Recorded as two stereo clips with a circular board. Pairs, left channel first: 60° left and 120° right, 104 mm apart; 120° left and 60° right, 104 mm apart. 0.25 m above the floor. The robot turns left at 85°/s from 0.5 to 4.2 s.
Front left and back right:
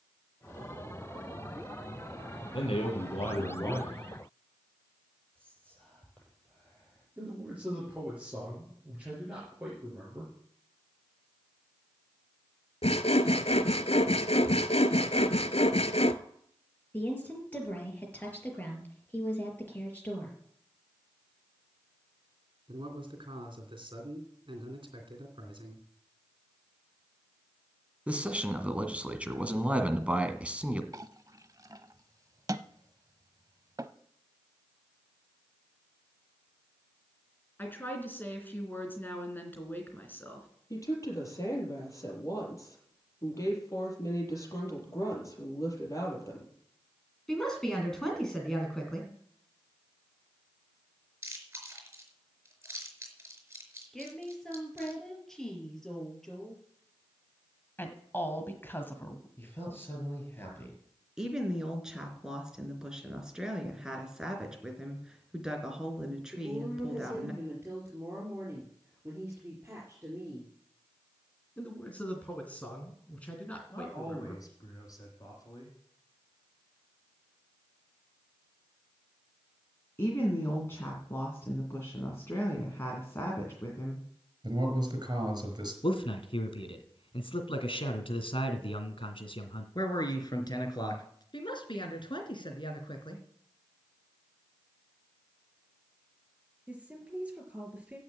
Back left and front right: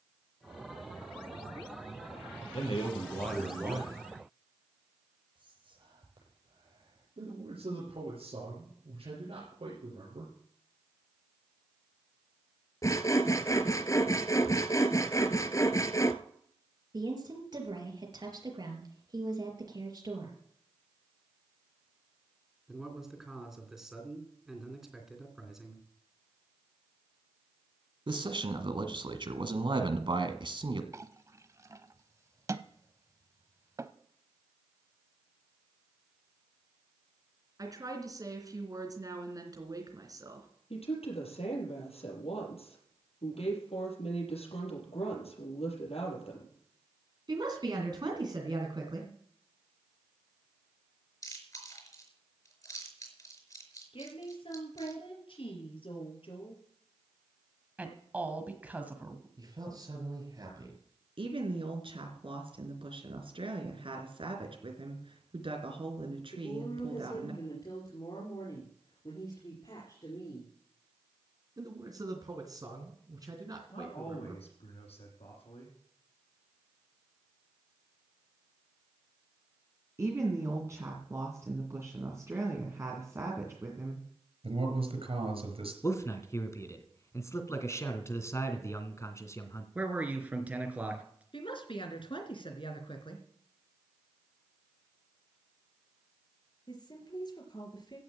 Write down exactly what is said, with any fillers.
真的有很多爱人吗 In the words of the poet's song, which I do not quite remember. The instant Debray had touched the ground, he was at the carriage door. And what was the cause of this sudden and unexpected uprising? The session of the legislature was enlivened by a singular... I tried to say a few words now and then to wake myself. He took to the sand baths at once, and gave forth many disgruntled grunts when lifted out of them. She must be under twenty, said the other quickly. Give me some bread and cheese, old Joe. And all because of her. He felt suddenly happy. Even the old chap lost in the bush in Australia had a savage with him who dug a hole in a tree and pulled out... The until tomorrow morning, when he's to be patched to me. In the words of the poet's song, which I did not quite not remember. Always, Bruno said thoughtfully. Even the old chap lost in the bush in Australia had a savage with him. And what was the cause of this? Wolfnight, he repeated, and slipped like a shadow to the side of the unconscious young hunter. Where were you from ten o'clock? She must be under twenty, said the other quickly. His symphonies recalled the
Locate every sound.
2.5 s a man speaking: 100° left, 5.5 m; by 3.9 s 15° right, 5.5 m
5.3 s whispering: 20° right, 8.5 m
7.2 s a man speaking: 45° right, 5 m
12.8 s sawing: 65° left, 0.9 m
16.9 s a woman speaking: 15° right, 5 m
22.7 s a man speaking: 145° right, 3 m
28.1 s a man speaking: 45° right, 1.8 m
30.9 s a clink: 95° right, 0.7 m
37.6 s a woman speaking: 10° right, 3 m
40.7 s a woman speaking: 120° left, 7 m
47.3 s a woman speaking: 25° right, 2.5 m
51.2 s chewing: 175° left, 4.5 m
53.9 s a woman speaking: 145° left, 4.5 m
57.8 s a woman speaking: 5° left, 1.7 m
59.4 s a man speaking: 10° right, 6 m
61.2 s a woman speaking: 35° right, 3.5 m
66.3 s a woman speaking: 170° left, 4.5 m
71.6 s a man speaking: 15° right, 2.5 m
73.7 s a man speaking: 115° left, 8.5 m
80.0 s a woman speaking: straight ahead, 2.5 m
84.4 s a man speaking: 75° right, 5 m
85.8 s a man speaking: 65° left, 2.5 m
89.8 s a man speaking: 15° left, 3 m
91.3 s a woman speaking: 95° left, 3 m
96.7 s a woman speaking: 165° left, 3.5 m